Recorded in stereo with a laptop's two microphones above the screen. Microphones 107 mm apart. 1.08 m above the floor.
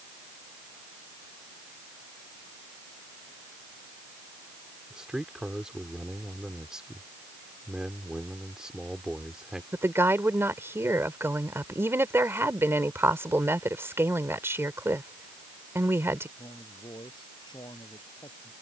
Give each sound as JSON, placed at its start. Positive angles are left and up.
{"t": 4.9, "sound": "a man speaking", "side_deg": -5}
{"t": 9.7, "sound": "a woman speaking", "side_deg": -25}
{"t": 16.4, "sound": "a man speaking", "side_deg": 45}